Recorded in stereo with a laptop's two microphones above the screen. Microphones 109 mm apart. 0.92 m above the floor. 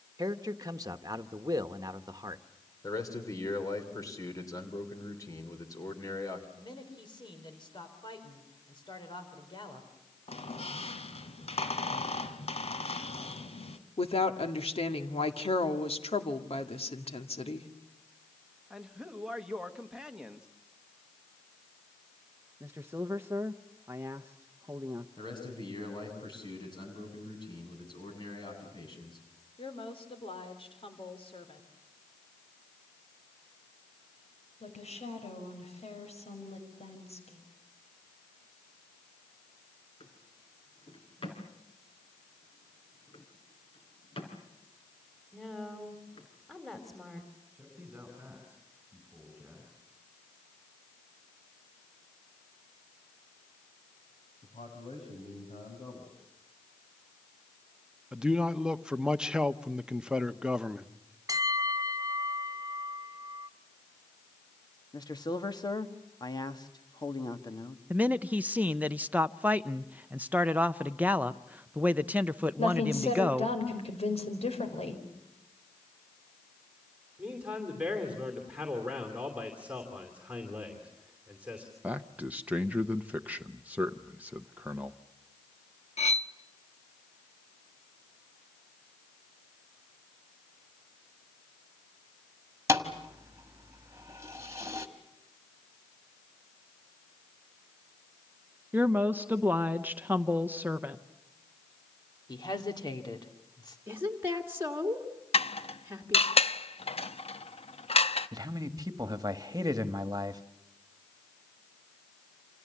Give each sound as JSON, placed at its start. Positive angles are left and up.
{"t": 0.2, "sound": "a man speaking", "side_deg": -35, "distance_m": 1.4}
{"t": 2.8, "sound": "a man speaking", "side_deg": 35, "distance_m": 3.0}
{"t": 6.6, "sound": "a man speaking", "side_deg": 45, "distance_m": 4.5}
{"t": 10.3, "sound": "a squeak", "side_deg": 70, "distance_m": 1.8}
{"t": 14.0, "sound": "a woman speaking", "side_deg": 65, "distance_m": 2.0}
{"t": 18.7, "sound": "a man speaking", "side_deg": -5, "distance_m": 1.4}
{"t": 22.6, "sound": "a man speaking", "side_deg": -20, "distance_m": 0.9}
{"t": 25.2, "sound": "a man speaking", "side_deg": 45, "distance_m": 7.0}
{"t": 29.6, "sound": "a woman speaking", "side_deg": 60, "distance_m": 3.0}
{"t": 34.6, "sound": "a woman speaking", "side_deg": 80, "distance_m": 5.5}
{"t": 40.0, "sound": "a drawer", "side_deg": 55, "distance_m": 4.5}
{"t": 45.3, "sound": "a woman speaking", "side_deg": 0, "distance_m": 4.0}
{"t": 47.5, "sound": "a man speaking", "side_deg": -15, "distance_m": 4.0}
{"t": 54.4, "sound": "a man speaking", "side_deg": 60, "distance_m": 5.0}
{"t": 58.1, "sound": "a man speaking", "side_deg": -10, "distance_m": 1.0}
{"t": 61.3, "sound": "a bell", "side_deg": -35, "distance_m": 0.7}
{"t": 64.9, "sound": "a man speaking", "side_deg": 40, "distance_m": 1.7}
{"t": 67.9, "sound": "a man speaking", "side_deg": -15, "distance_m": 0.5}
{"t": 72.6, "sound": "a woman speaking", "side_deg": 70, "distance_m": 4.5}
{"t": 77.2, "sound": "a man speaking", "side_deg": -10, "distance_m": 3.0}
{"t": 81.8, "sound": "a man speaking", "side_deg": -15, "distance_m": 0.8}
{"t": 86.0, "sound": "cutlery clinking", "side_deg": 90, "distance_m": 0.8}
{"t": 92.7, "sound": "a thud", "side_deg": -25, "distance_m": 1.4}
{"t": 98.7, "sound": "a woman speaking", "side_deg": -15, "distance_m": 0.8}
{"t": 102.3, "sound": "a woman speaking", "side_deg": 40, "distance_m": 2.5}
{"t": 103.9, "sound": "a woman speaking", "side_deg": -20, "distance_m": 2.0}
{"t": 105.3, "sound": "dishes clattering", "side_deg": 65, "distance_m": 0.6}
{"t": 108.3, "sound": "a man speaking", "side_deg": -35, "distance_m": 1.7}